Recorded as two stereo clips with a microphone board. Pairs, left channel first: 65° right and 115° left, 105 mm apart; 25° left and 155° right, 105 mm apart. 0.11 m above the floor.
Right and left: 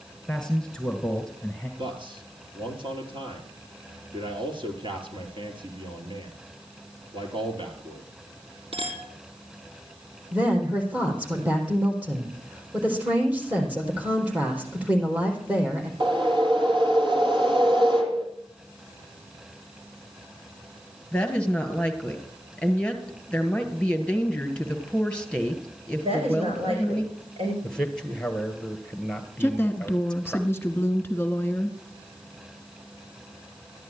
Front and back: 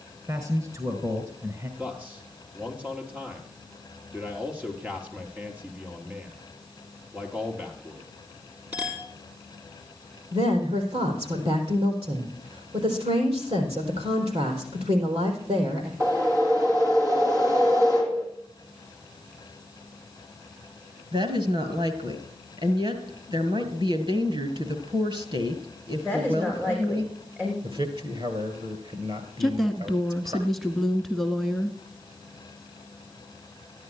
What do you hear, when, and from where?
0.3 s a man speaking: 145° right, 1.5 m
1.8 s a man speaking: 130° left, 2.5 m
8.7 s a clink: 125° left, 3 m
10.3 s a woman speaking: 170° right, 4 m
16.0 s a whoosh: 145° left, 3 m
21.1 s a woman speaking: 145° right, 1.9 m
26.0 s a woman speaking: 130° left, 8 m
27.6 s a man speaking: 150° right, 1.8 m
29.4 s a woman speaking: 65° right, 1.3 m